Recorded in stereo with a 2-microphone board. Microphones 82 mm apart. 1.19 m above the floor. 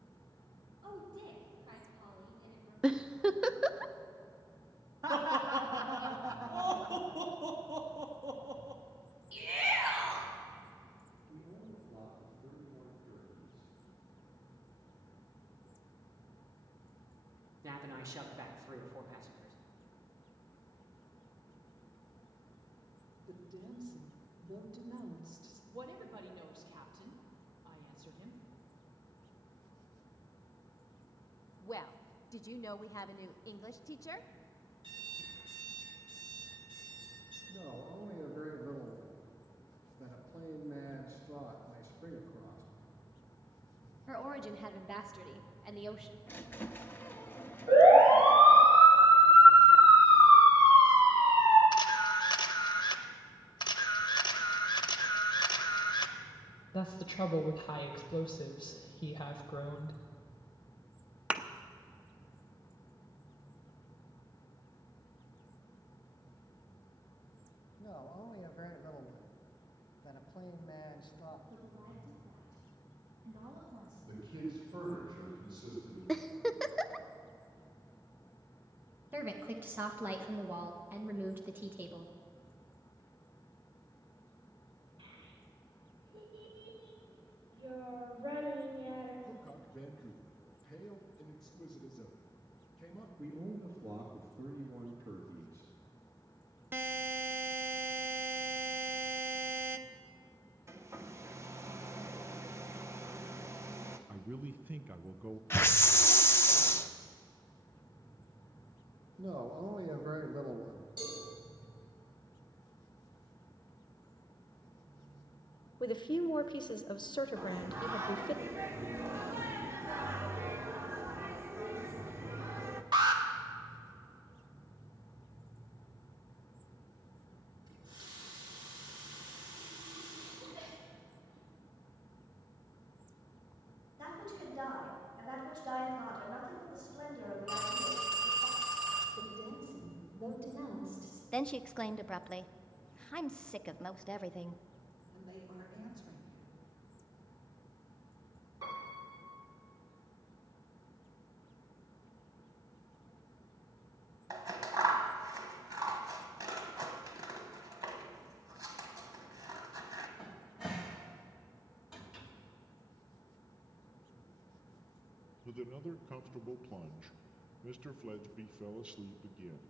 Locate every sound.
0.8 s a woman speaking: 80° right, 4 m
2.8 s a giggle: 10° right (ahead or behind), 0.5 m
5.0 s laughter: 45° right (ahead or behind), 1.6 m
9.3 s a shout: 25° right (ahead or behind), 4 m
11.3 s a man speaking: 75° right (ahead or behind), 3.5 m
17.6 s a man speaking: 45° right (ahead or behind), 2.5 m
23.3 s a woman speaking: 65° right (ahead or behind), 2 m
25.7 s a woman speaking: 65° right (ahead or behind), 2 m
31.6 s a woman speaking: 40° left (ahead or behind), 0.6 m
34.8 s an alarm clock: 80° right, 6.5 m
37.5 s a man speaking: 45° right (ahead or behind), 2 m
44.1 s a woman speaking: 5° right (ahead or behind), 1.6 m
46.3 s a squeak: 25° left (ahead or behind), 0.6 m
47.7 s a siren: 80° right, 6.5 m; by 51.6 s 50° right (ahead or behind), 7.5 m
51.7 s a camera shutter: 65° left (ahead or behind), 0.7 m
56.7 s a woman speaking: 65° left (ahead or behind), 0.9 m
61.3 s a thud: 15° right (ahead or behind), 0.6 m
67.8 s a man speaking: 65° left (ahead or behind), 1.1 m
71.5 s a woman speaking: 65° right (ahead or behind), 2 m
74.1 s a man speaking: 90° right, 4 m
76.1 s a giggle: 5° left (ahead or behind), 0.6 m
79.1 s a woman speaking: 25° right (ahead or behind), 1.7 m
85.0 s a child speaking: 85° right, 3.5 m
89.2 s a man speaking: centre (ahead or behind), 1.6 m
93.2 s a man speaking: 50° right (ahead or behind), 1.5 m
96.7 s a buzzer: 25° right (ahead or behind), 0.5 m
100.7 s a hair dryer: 35° right (ahead or behind), 0.8 m
104.1 s a man speaking: 20° right (ahead or behind), 0.7 m
105.5 s a hiss: 30° left (ahead or behind), 0.6 m
109.2 s a man speaking: 75° right (ahead or behind), 1.5 m
111.0 s a cowbell: 70° right (ahead or behind), 7 m
115.8 s a woman speaking: 65° left (ahead or behind), 0.8 m
117.4 s singing: 30° right (ahead or behind), 0.8 m
122.9 s an alarm: 65° right (ahead or behind), 1.4 m
127.7 s a running tap: 60° right (ahead or behind), 7.5 m
130.4 s a sneeze: 65° right (ahead or behind), 5.5 m
134.0 s a woman speaking: 60° right (ahead or behind), 5.5 m
137.5 s a phone ringing: 5° right (ahead or behind), 1.9 m
139.2 s a woman speaking: 30° right (ahead or behind), 4.5 m
141.3 s a woman speaking: 10° left (ahead or behind), 0.5 m
145.1 s a woman speaking: 75° right (ahead or behind), 3 m
148.6 s a piano: 50° right (ahead or behind), 4.5 m
154.3 s scissors: 50° right (ahead or behind), 1.5 m
160.2 s a cupboard door: 5° right (ahead or behind), 2.5 m
165.4 s a man speaking: 15° right (ahead or behind), 0.8 m